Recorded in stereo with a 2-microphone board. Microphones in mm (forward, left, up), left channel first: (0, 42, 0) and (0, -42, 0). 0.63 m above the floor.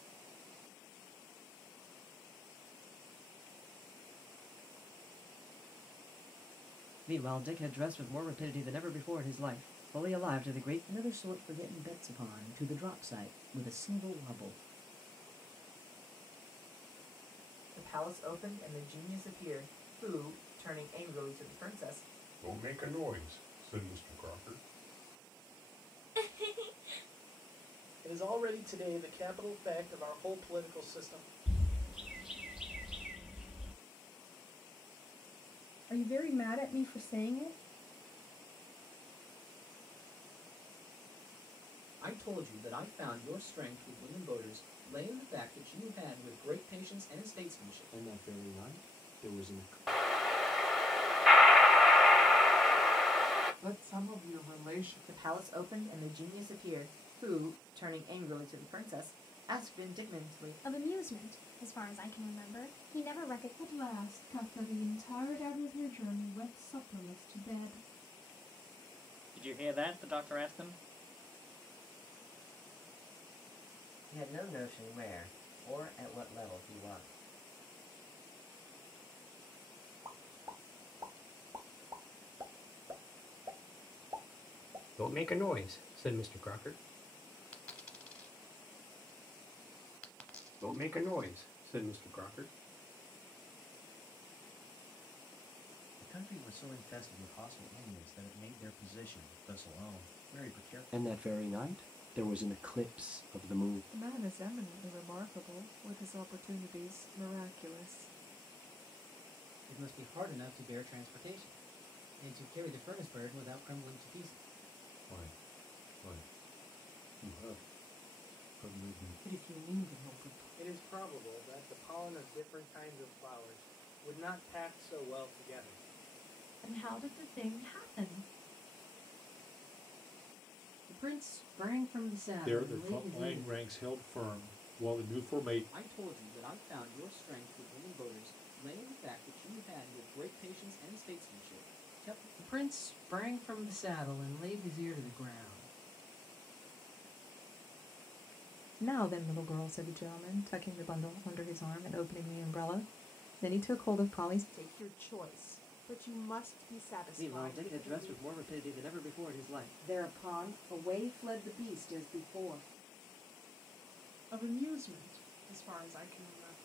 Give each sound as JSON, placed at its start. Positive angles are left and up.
{"t": 7.1, "sound": "a man speaking", "side_deg": -15, "distance_m": 0.8}
{"t": 10.9, "sound": "a man speaking", "side_deg": -35, "distance_m": 0.7}
{"t": 17.8, "sound": "a man speaking", "side_deg": -30, "distance_m": 2.0}
{"t": 22.4, "sound": "a man speaking", "side_deg": -40, "distance_m": 2.0}
{"t": 26.1, "sound": "a giggle", "side_deg": -35, "distance_m": 2.0}
{"t": 28.0, "sound": "a man speaking", "side_deg": -45, "distance_m": 2.0}
{"t": 31.5, "sound": "a bird", "side_deg": -10, "distance_m": 0.5}
{"t": 35.9, "sound": "a woman speaking", "side_deg": 25, "distance_m": 0.8}
{"t": 42.0, "sound": "a man speaking", "side_deg": -30, "distance_m": 2.0}
{"t": 47.9, "sound": "a man speaking", "side_deg": 10, "distance_m": 0.9}
{"t": 49.9, "sound": "an explosion", "side_deg": -5, "distance_m": 0.8}
{"t": 53.6, "sound": "a woman speaking", "side_deg": -20, "distance_m": 1.9}
{"t": 55.1, "sound": "a man speaking", "side_deg": -60, "distance_m": 1.1}
{"t": 60.6, "sound": "a woman speaking", "side_deg": 30, "distance_m": 0.8}
{"t": 63.6, "sound": "a woman speaking", "side_deg": 30, "distance_m": 1.3}
{"t": 69.4, "sound": "a man speaking", "side_deg": -15, "distance_m": 0.7}
{"t": 74.1, "sound": "a man speaking", "side_deg": 20, "distance_m": 1.7}
{"t": 80.0, "sound": "a pop", "side_deg": -45, "distance_m": 1.0}
{"t": 85.0, "sound": "a man speaking", "side_deg": 5, "distance_m": 0.8}
{"t": 87.5, "sound": "a dropped coin", "side_deg": 15, "distance_m": 1.0}
{"t": 90.6, "sound": "a man speaking", "side_deg": -25, "distance_m": 1.1}
{"t": 96.0, "sound": "a man speaking", "side_deg": 25, "distance_m": 1.2}
{"t": 100.9, "sound": "a man speaking", "side_deg": -15, "distance_m": 0.5}
{"t": 103.9, "sound": "a woman speaking", "side_deg": -30, "distance_m": 0.7}
{"t": 109.7, "sound": "a man speaking", "side_deg": -55, "distance_m": 1.5}
{"t": 115.1, "sound": "a man speaking", "side_deg": 30, "distance_m": 0.6}
{"t": 119.2, "sound": "a woman speaking", "side_deg": -25, "distance_m": 0.6}
{"t": 120.6, "sound": "a man speaking", "side_deg": -5, "distance_m": 1.4}
{"t": 126.6, "sound": "a woman speaking", "side_deg": 15, "distance_m": 1.2}
{"t": 130.9, "sound": "a woman speaking", "side_deg": -50, "distance_m": 1.0}
{"t": 132.4, "sound": "a man speaking", "side_deg": 5, "distance_m": 0.7}
{"t": 135.7, "sound": "a man speaking", "side_deg": -25, "distance_m": 1.3}
{"t": 142.4, "sound": "a woman speaking", "side_deg": -5, "distance_m": 1.5}
{"t": 148.8, "sound": "a woman speaking", "side_deg": 30, "distance_m": 0.6}
{"t": 154.5, "sound": "a woman speaking", "side_deg": 25, "distance_m": 0.7}
{"t": 157.2, "sound": "a man speaking", "side_deg": -20, "distance_m": 0.7}
{"t": 159.8, "sound": "a woman speaking", "side_deg": -30, "distance_m": 1.1}
{"t": 164.3, "sound": "a woman speaking", "side_deg": -35, "distance_m": 0.9}